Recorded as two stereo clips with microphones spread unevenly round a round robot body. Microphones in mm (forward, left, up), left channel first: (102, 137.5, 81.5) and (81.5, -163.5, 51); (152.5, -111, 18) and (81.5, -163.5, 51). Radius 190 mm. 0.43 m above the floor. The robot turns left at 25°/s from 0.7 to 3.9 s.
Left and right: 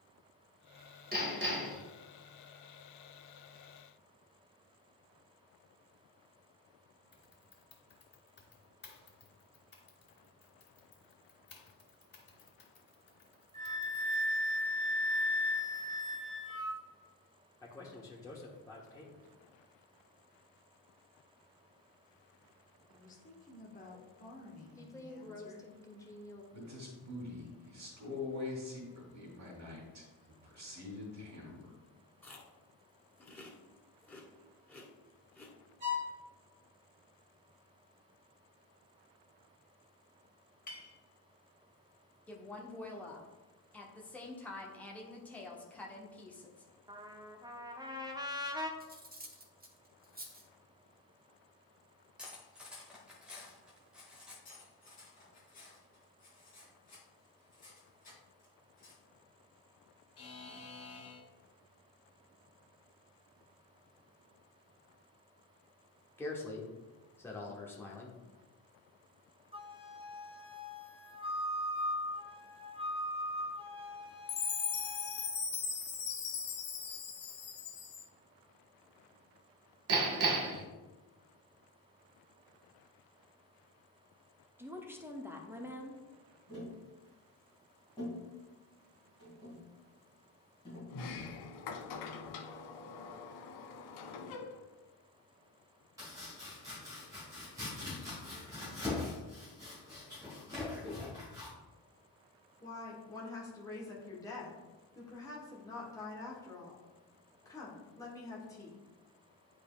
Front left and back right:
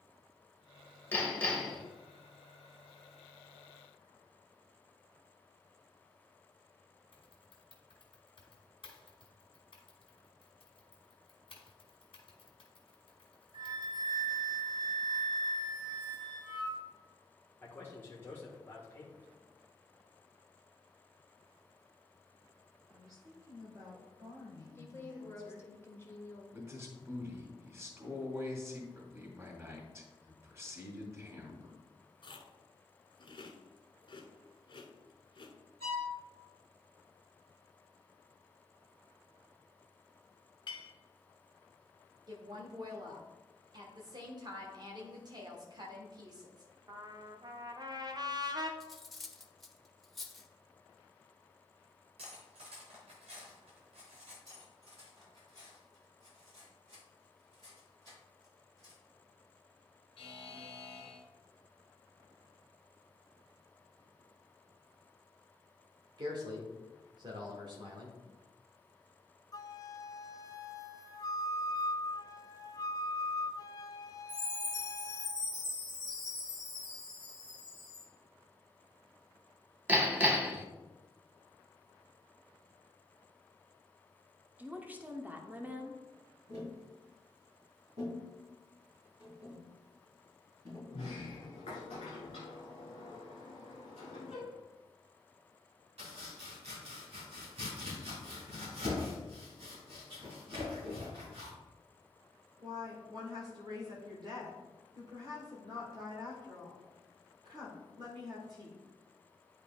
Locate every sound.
1.1 s hammering: 30° right, 3 m; by 1.8 s 50° right, 3 m
7.1 s typing on a keyboard: 30° left, 2 m
13.5 s a flute: 120° right, 1.3 m
17.6 s a man speaking: 5° left, 1.2 m
22.9 s a woman speaking: 150° left, 1.2 m
24.8 s a woman speaking: 5° left, 1.4 m
26.5 s a man speaking: 75° right, 3 m
32.2 s chewing: straight ahead, 1.6 m
35.8 s a violin: 145° right, 3 m
40.7 s a clink: 20° left, 1.6 m
42.3 s a woman speaking: 175° left, 1.0 m
46.9 s a trumpet: 130° right, 0.7 m
48.8 s cutlery clinking: 40° right, 1.1 m
52.2 s cutlery clinking: straight behind, 0.8 m
54.5 s cutlery clinking: 155° left, 3.5 m
60.2 s a buzzer: 40° left, 2 m
66.2 s a man speaking: 170° left, 1.1 m
69.5 s a flute: 20° right, 1.1 m
74.3 s a chime: 145° left, 0.9 m
79.9 s hammering: 70° right, 1.2 m
84.6 s a woman speaking: 40° right, 1.0 m
86.5 s tapping: 165° left, 3 m
90.9 s a sliding door: 100° left, 0.7 m
96.0 s chopping: 170° right, 2.5 m
102.6 s a woman speaking: 165° left, 1.5 m